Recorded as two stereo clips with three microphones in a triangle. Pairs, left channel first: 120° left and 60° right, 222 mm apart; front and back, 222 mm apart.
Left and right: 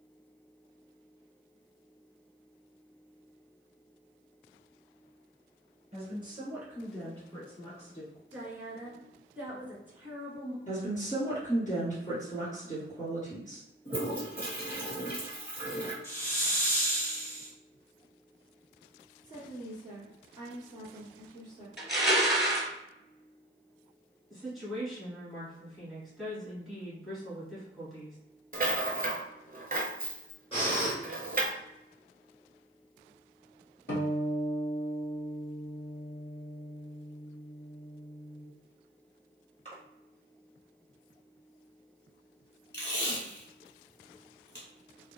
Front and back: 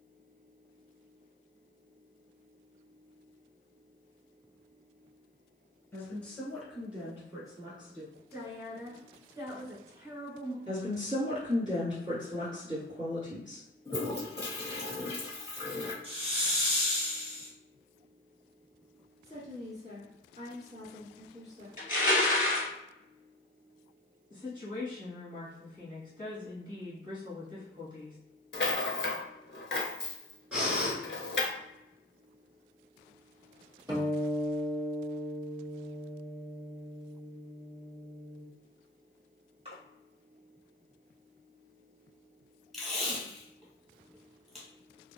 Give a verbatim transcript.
Has been somewhat condemned for its laxative. Diana, that was a terrible... Has been somewhat condemned for its laxative qualities. Certainly, sir. I am Sergeant Hector, sir. The situation, remarked the Phoenix, does indeed bristle with difficulties.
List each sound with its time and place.
5.9 s a woman speaking: 70° right, 1.3 m; by 8.2 s 130° left, 1.5 m
8.3 s a woman speaking: 130° right, 1.1 m
10.7 s a woman speaking: 145° left, 2.0 m
13.8 s a toilet flushing: 120° left, 1.8 m
16.0 s a hiss: 165° right, 1.0 m
19.2 s a woman speaking: 145° left, 2.0 m
21.8 s crushing: 30° left, 0.9 m
24.3 s a woman speaking: 150° right, 1.7 m
28.5 s a rattle: 15° right, 0.6 m
30.5 s breathing: 100° left, 1.8 m
33.9 s a guitar: 110° left, 1.5 m
39.6 s a splash: 145° left, 1.9 m
42.7 s tape being pulled: 90° left, 1.5 m